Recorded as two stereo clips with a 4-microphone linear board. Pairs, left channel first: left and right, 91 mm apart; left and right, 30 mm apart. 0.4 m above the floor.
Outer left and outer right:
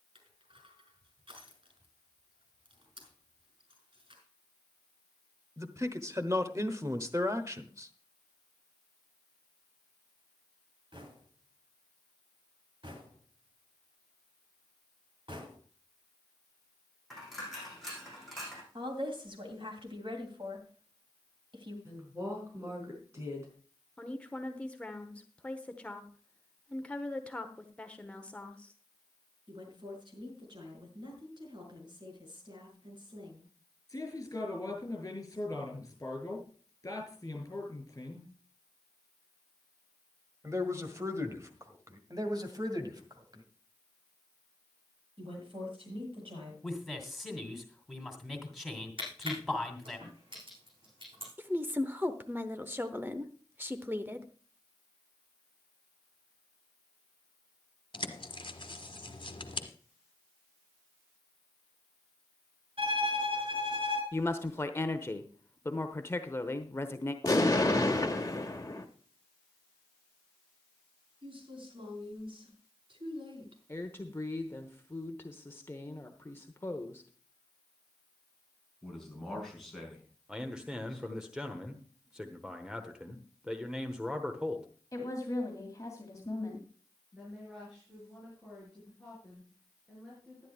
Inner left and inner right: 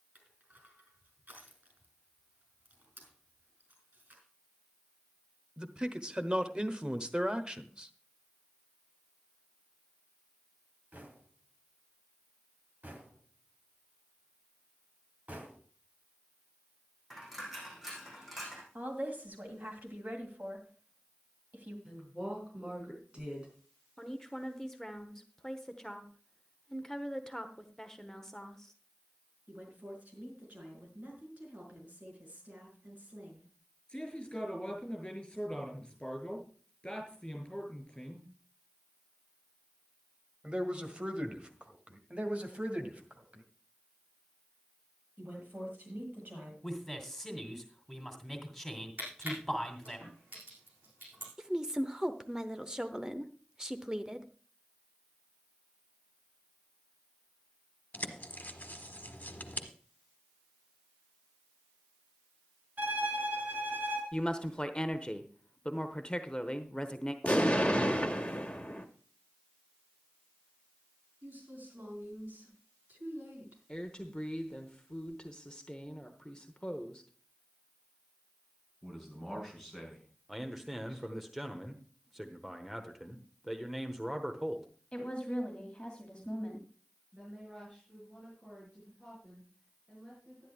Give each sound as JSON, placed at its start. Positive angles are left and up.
{"t": 0.1, "sound": "crushing", "side_deg": -70, "distance_m": 4.0}
{"t": 5.6, "sound": "a man speaking", "side_deg": -35, "distance_m": 1.1}
{"t": 10.9, "sound": "knocking", "side_deg": -65, "distance_m": 2.0}
{"t": 17.1, "sound": "a dropped coin", "side_deg": 0, "distance_m": 4.5}
{"t": 18.8, "sound": "a woman speaking", "side_deg": -65, "distance_m": 3.0}
{"t": 21.9, "sound": "a woman speaking", "side_deg": -30, "distance_m": 5.0}
{"t": 24.0, "sound": "a woman speaking", "side_deg": 15, "distance_m": 1.2}
{"t": 29.5, "sound": "a woman speaking", "side_deg": -60, "distance_m": 5.0}
{"t": 33.9, "sound": "a man speaking", "side_deg": 35, "distance_m": 6.0}
{"t": 40.4, "sound": "a man speaking", "side_deg": -35, "distance_m": 1.7}
{"t": 42.1, "sound": "a man speaking", "side_deg": -45, "distance_m": 2.0}
{"t": 45.2, "sound": "a woman speaking", "side_deg": -75, "distance_m": 8.0}
{"t": 46.6, "sound": "a man speaking", "side_deg": 0, "distance_m": 2.5}
{"t": 49.0, "sound": "crushing", "side_deg": -70, "distance_m": 8.0}
{"t": 51.4, "sound": "a woman speaking", "side_deg": -25, "distance_m": 0.9}
{"t": 57.9, "sound": "a bird", "side_deg": 70, "distance_m": 1.2}
{"t": 62.8, "sound": "a violin", "side_deg": -80, "distance_m": 4.5}
{"t": 64.1, "sound": "a woman speaking", "side_deg": 30, "distance_m": 0.9}
{"t": 67.2, "sound": "an explosion", "side_deg": 40, "distance_m": 1.2}
{"t": 71.2, "sound": "a woman speaking", "side_deg": -70, "distance_m": 5.0}
{"t": 73.7, "sound": "a woman speaking", "side_deg": 25, "distance_m": 1.1}
{"t": 78.8, "sound": "a man speaking", "side_deg": 0, "distance_m": 5.0}
{"t": 80.3, "sound": "a man speaking", "side_deg": -5, "distance_m": 1.2}
{"t": 84.9, "sound": "a woman speaking", "side_deg": 35, "distance_m": 2.0}
{"t": 87.1, "sound": "a woman speaking", "side_deg": -5, "distance_m": 5.5}